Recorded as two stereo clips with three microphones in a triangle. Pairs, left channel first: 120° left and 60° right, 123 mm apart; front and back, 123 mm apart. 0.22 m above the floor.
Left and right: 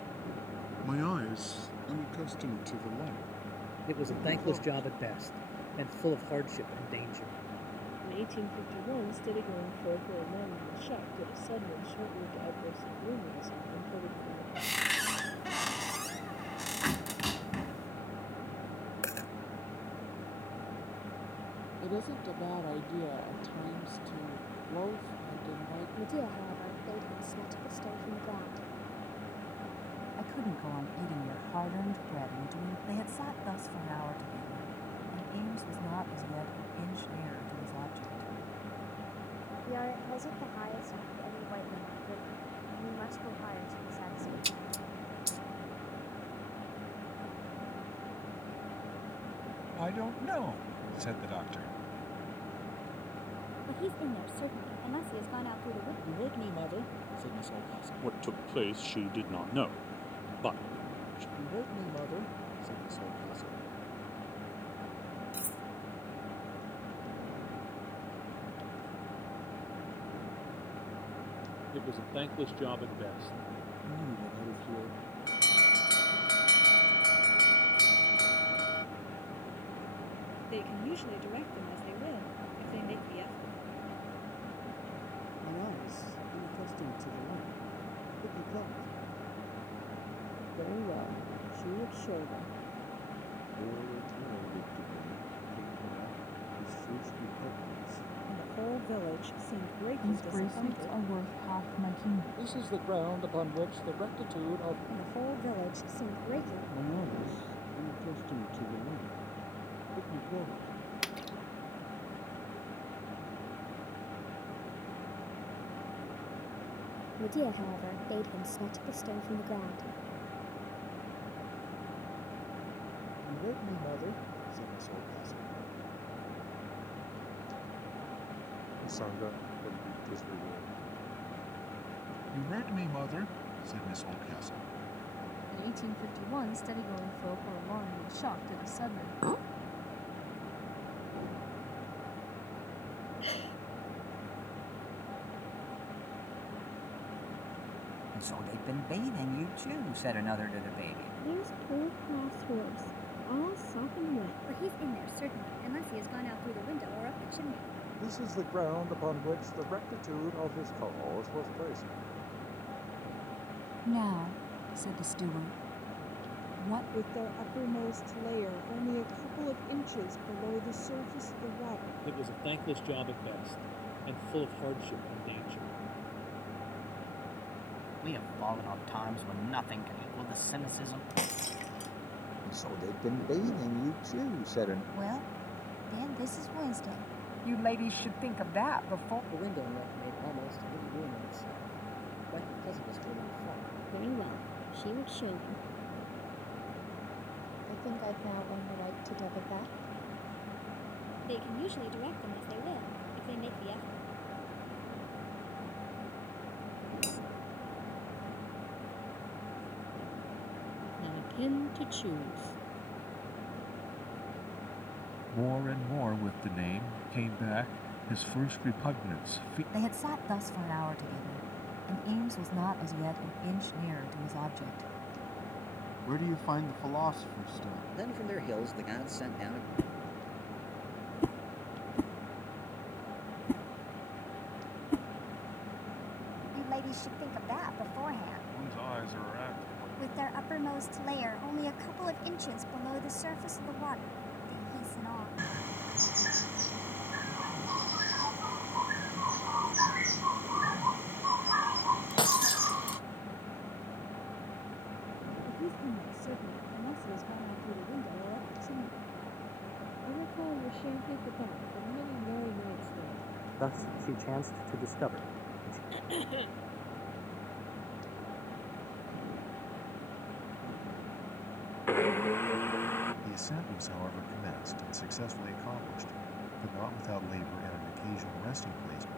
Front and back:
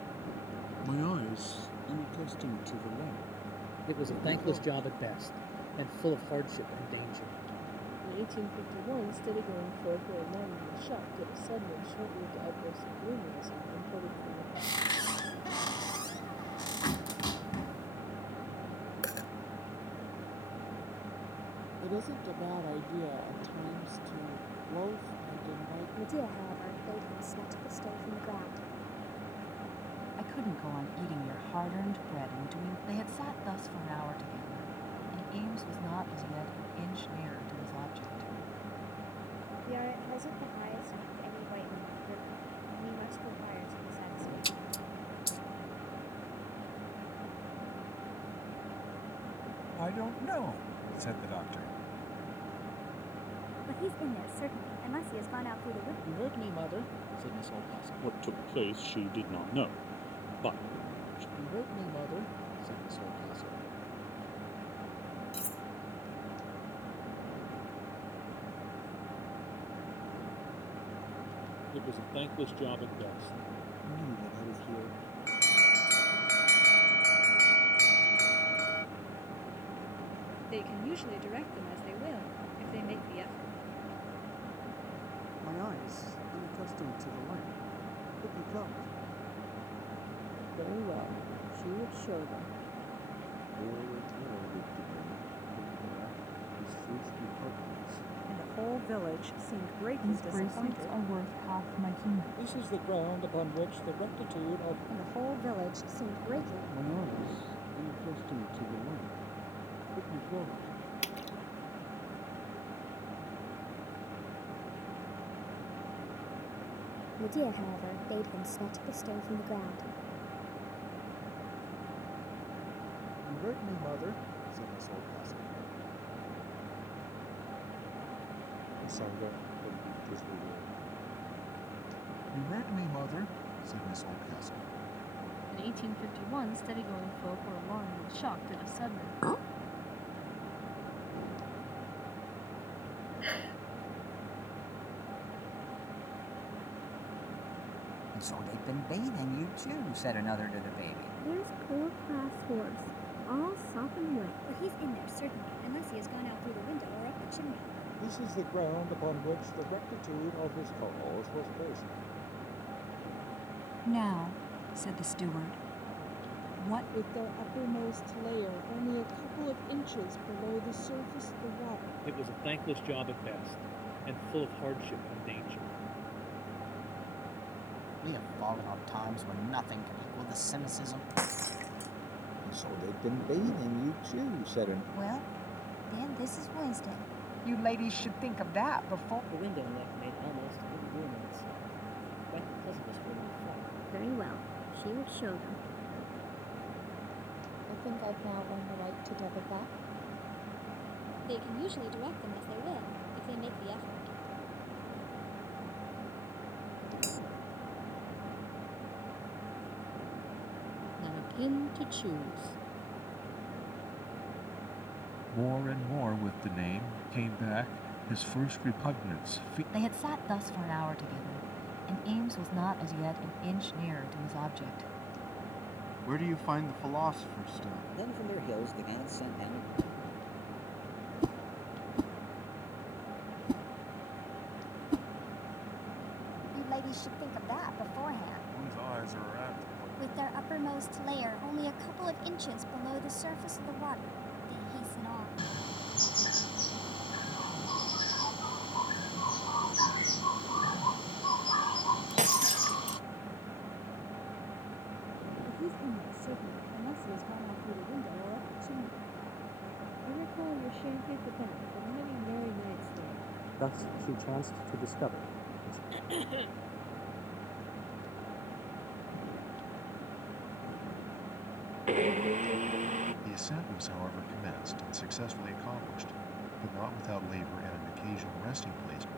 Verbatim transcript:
My eyes unaccustomed to the light. It was a thankless job at best, and full of hardship and danger. In eighteen fifty-one, steady-going Ford Royal Navy was shocked at a sudden and short-lived outburst of luminism imported from the It isn't a bad idea at times to loaf and invite... Medea, however, bade him snatch up a stone from the ground. I couldn't go on eating their hard-earned bread and doing... They had sat thus for an hour together, and Ames was not as yet an inch nearer to his object. The art has it the highest rank any white man could, and he must go higher to be satisfied. I don't know, said the doctor. But he's in there, certainly, unless he has gone out through the wood. You heard me, Mother, said Miss Oldcastle. What took place she did not know, but... You heard me, Mother, said Miss Oldcastle. It was a thankless job at best. I knew that I was here. They can usually direct them as they will, if they make the effort. My eyes, unaccustomed to the light, could be clogged. Very well. She would show them. Or retire with the his first repugnance. And the whole village seemed greatly disappointed. These bracelets are worth half my kingdom. This is the ground upon which the rectitude of... And the whole village seemed greatly... My eyes, unaccustomed to the light, could be clogged. Medea, however, bade him snatch up a stone from the ground. You heard me, Mother, said Miss Oldcastle. Sangha from Disney World. You heard me, Mother, said Miss Oldcastle. In eighteen fifty-one, steady-going folk were alarmed and shocked at a sudden... Huh? And so they've been bathing you too, said another to the baby. There's poor class horse, all sopping wet. But he's in there, certainly, unless he has gone out through the window or up the chimney. This is the ground upon which the rectitude of his cause was placed. Now, said the steward, what? With their uppermost layer only a couple of inches below the surface of the water. It was a thankless job at best, and full of hardship and danger. We have fallen on times when nothing can equal the cynicism. And so they've been bathing you too, said an... Well, then this is Wednesday. You ladies should think of that before... The window net made almost a little room in itself. Quite because it was turning to fall. Very well. She would show them. I think I've now earned the right to double back. They can usually direct them as they will, if they make the effort. Now a pin to choose. More and more with the name came back his first repugnance. They had sat thus for an hour together, and Ames was not as yet an inch nearer to his object. Where do you find the Philosopher's Stone? Then from their hills the gods sent down a... You ladies should think of that beforehand. Whose eyes are active? With their uppermost layer only a couple of inches below the surface of the water. Hasten on. But he's in there, certainly, unless he has gone out through the window or up the chimney. I recall your champagne the back and many merry nights there. Thus she chanced to discover. The ascent was, however, commenced and successfully accomplished, but not without labor and an occasional resting place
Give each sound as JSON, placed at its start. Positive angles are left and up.
{"t": 0.8, "sound": "a man speaking", "azimuth_deg": 25}
{"t": 3.9, "sound": "a man speaking", "azimuth_deg": 55}
{"t": 8.0, "sound": "a woman speaking", "azimuth_deg": 130}
{"t": 14.6, "sound": "a cupboard door", "azimuth_deg": 30}
{"t": 19.0, "sound": "a dropped coin", "azimuth_deg": 55}
{"t": 21.8, "sound": "a woman speaking", "azimuth_deg": 155}
{"t": 26.0, "sound": "a woman speaking", "azimuth_deg": 65}
{"t": 30.2, "sound": "a woman speaking", "azimuth_deg": 80}
{"t": 32.9, "sound": "a woman speaking", "azimuth_deg": 75}
{"t": 39.7, "sound": "a woman speaking", "azimuth_deg": -175}
{"t": 44.4, "sound": "a splash", "azimuth_deg": -35}
{"t": 49.8, "sound": "a man speaking", "azimuth_deg": 10}
{"t": 53.7, "sound": "a woman speaking", "azimuth_deg": 70}
{"t": 56.0, "sound": "a man speaking", "azimuth_deg": 80}
{"t": 58.0, "sound": "a man speaking", "azimuth_deg": 30}
{"t": 61.4, "sound": "a man speaking", "azimuth_deg": 60}
{"t": 65.3, "sound": "cutlery clinking", "azimuth_deg": 15}
{"t": 71.7, "sound": "a man speaking", "azimuth_deg": 20}
{"t": 73.9, "sound": "a man speaking", "azimuth_deg": -15}
{"t": 75.3, "sound": "an alarm", "azimuth_deg": 65}
{"t": 80.5, "sound": "a woman speaking", "azimuth_deg": 95}
{"t": 85.4, "sound": "a man speaking", "azimuth_deg": 115}
{"t": 90.5, "sound": "a woman speaking", "azimuth_deg": 140}
{"t": 93.5, "sound": "a man speaking", "azimuth_deg": 130}
{"t": 98.3, "sound": "a woman speaking", "azimuth_deg": 95}
{"t": 100.0, "sound": "a woman speaking", "azimuth_deg": 135}
{"t": 102.4, "sound": "a man speaking", "azimuth_deg": -10}
{"t": 104.9, "sound": "a woman speaking", "azimuth_deg": 120}
{"t": 106.7, "sound": "a man speaking", "azimuth_deg": 135}
{"t": 111.0, "sound": "a splash", "azimuth_deg": 25}
{"t": 117.2, "sound": "a woman speaking", "azimuth_deg": 60}
{"t": 123.3, "sound": "a man speaking", "azimuth_deg": 115}
{"t": 128.8, "sound": "a man speaking", "azimuth_deg": 180}
{"t": 132.3, "sound": "a man speaking", "azimuth_deg": 20}
{"t": 135.5, "sound": "a woman speaking", "azimuth_deg": 75}
{"t": 139.2, "sound": "a clink", "azimuth_deg": -50}
{"t": 143.2, "sound": "a sneeze", "azimuth_deg": 105}
{"t": 148.1, "sound": "a man speaking", "azimuth_deg": -20}
{"t": 151.2, "sound": "a woman speaking", "azimuth_deg": 110}
{"t": 154.5, "sound": "a woman speaking", "azimuth_deg": 15}
{"t": 158.0, "sound": "a man speaking", "azimuth_deg": 5}
{"t": 163.8, "sound": "a woman speaking", "azimuth_deg": -80}
{"t": 166.9, "sound": "a woman speaking", "azimuth_deg": 55}
{"t": 172.1, "sound": "a man speaking", "azimuth_deg": 80}
{"t": 178.0, "sound": "a man speaking", "azimuth_deg": -175}
{"t": 181.1, "sound": "breaking glass", "azimuth_deg": 110}
{"t": 182.4, "sound": "a man speaking", "azimuth_deg": 180}
{"t": 184.9, "sound": "a woman speaking", "azimuth_deg": -35}
{"t": 187.4, "sound": "a woman speaking", "azimuth_deg": 70}
{"t": 189.3, "sound": "a man speaking", "azimuth_deg": 180}
{"t": 193.9, "sound": "a woman speaking", "azimuth_deg": 110}
{"t": 197.7, "sound": "a woman speaking", "azimuth_deg": 145}
{"t": 201.2, "sound": "a woman speaking", "azimuth_deg": 130}
{"t": 207.0, "sound": "a bell", "azimuth_deg": 115}
{"t": 211.0, "sound": "a woman speaking", "azimuth_deg": 140}
{"t": 215.3, "sound": "a man speaking", "azimuth_deg": 65}
{"t": 219.7, "sound": "a woman speaking", "azimuth_deg": -105}
{"t": 226.1, "sound": "a man speaking", "azimuth_deg": 100}
{"t": 227.9, "sound": "a man speaking", "azimuth_deg": 25}
{"t": 229.8, "sound": "a whoosh", "azimuth_deg": -175}
{"t": 236.5, "sound": "a woman speaking", "azimuth_deg": -20}
{"t": 238.5, "sound": "a man speaking", "azimuth_deg": 175}
{"t": 240.0, "sound": "a woman speaking", "azimuth_deg": 165}
{"t": 245.4, "sound": "a bird", "azimuth_deg": 5}
{"t": 252.1, "sound": "breaking glass", "azimuth_deg": 170}
{"t": 255.5, "sound": "a woman speaking", "azimuth_deg": 140}
{"t": 260.1, "sound": "a woman speaking", "azimuth_deg": 155}
{"t": 263.6, "sound": "a man speaking", "azimuth_deg": 45}
{"t": 265.9, "sound": "throat clearing", "azimuth_deg": 150}
{"t": 271.9, "sound": "a blender", "azimuth_deg": -170}
{"t": 273.2, "sound": "a man speaking", "azimuth_deg": 105}